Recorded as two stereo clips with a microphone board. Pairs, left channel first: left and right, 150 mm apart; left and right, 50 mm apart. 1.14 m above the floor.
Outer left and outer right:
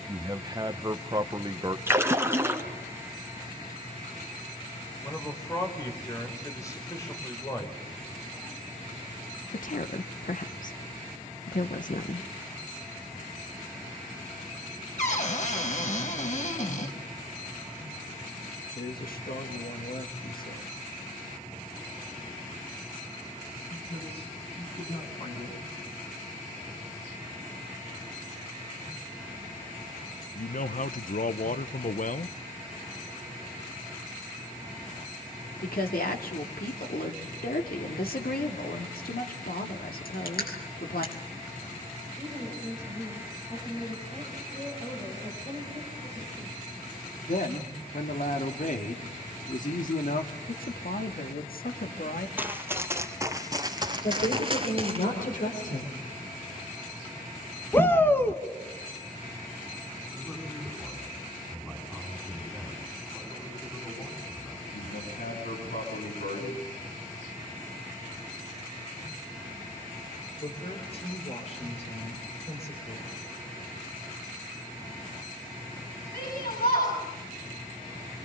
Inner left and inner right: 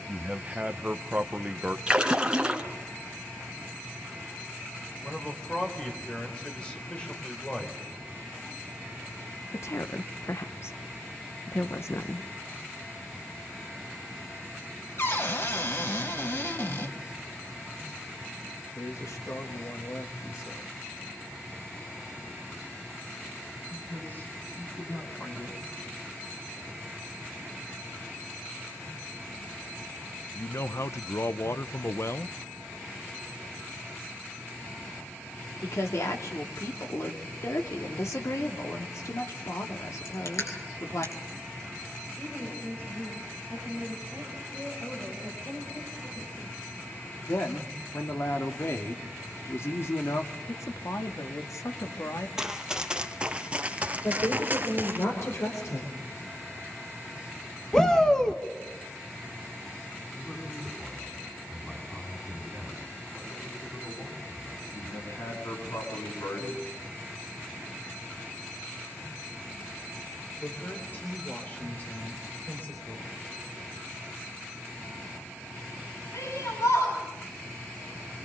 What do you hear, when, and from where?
0.1 s a man speaking: 25° right (ahead or behind), 1.0 m
1.9 s a splash: 15° right (ahead or behind), 2 m
5.0 s a man speaking: 20° left (ahead or behind), 4.5 m
9.5 s a woman speaking: 60° left (ahead or behind), 1.0 m
15.0 s a cupboard door: 55° left (ahead or behind), 2.5 m
18.8 s a man speaking: 80° left, 1.5 m
23.7 s a man speaking: 45° left (ahead or behind), 9 m
30.4 s a man speaking: 65° left (ahead or behind), 0.7 m
35.6 s a woman speaking: 75° left (ahead or behind), 2.5 m
40.0 s crushing: 80° left, 10 m
42.2 s a woman speaking: 30° left (ahead or behind), 7 m
47.3 s a man speaking: 60° left (ahead or behind), 2.5 m
50.5 s a woman speaking: 75° left (ahead or behind), 1.8 m
52.4 s running footsteps: 10° right (ahead or behind), 1.7 m; by 55.0 s 40° right (ahead or behind), 1.4 m
54.0 s a woman speaking: 65° left (ahead or behind), 4.5 m
57.7 s a shout: 15° left (ahead or behind), 1.6 m
60.1 s a man speaking: 5° left (ahead or behind), 8.5 m
64.7 s a man speaking: 75° left (ahead or behind), 8.5 m
70.4 s a woman speaking: 45° left (ahead or behind), 4 m
76.1 s a shout: 85° left, 9.5 m